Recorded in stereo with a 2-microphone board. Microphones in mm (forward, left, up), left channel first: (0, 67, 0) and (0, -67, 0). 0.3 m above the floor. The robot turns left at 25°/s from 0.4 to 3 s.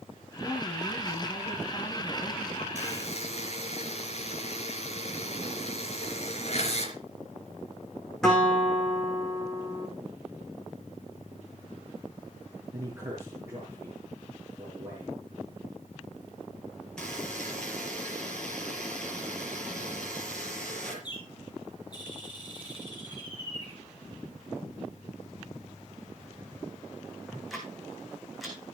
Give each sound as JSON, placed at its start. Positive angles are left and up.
{"t": 0.4, "sound": "a woman speaking", "azimuth_deg": 165, "distance_m": 2.5}
{"t": 2.8, "sound": "a buzzer", "side_deg": 60, "distance_m": 4.0}
{"t": 8.2, "sound": "a guitar", "side_deg": 5, "distance_m": 6.0}
{"t": 12.7, "sound": "a man speaking", "side_deg": -20, "distance_m": 5.5}
{"t": 17.0, "sound": "a buzzer", "side_deg": 5, "distance_m": 6.0}
{"t": 21.0, "sound": "a bird", "side_deg": 30, "distance_m": 5.5}
{"t": 27.3, "sound": "ticking", "side_deg": 0, "distance_m": 5.5}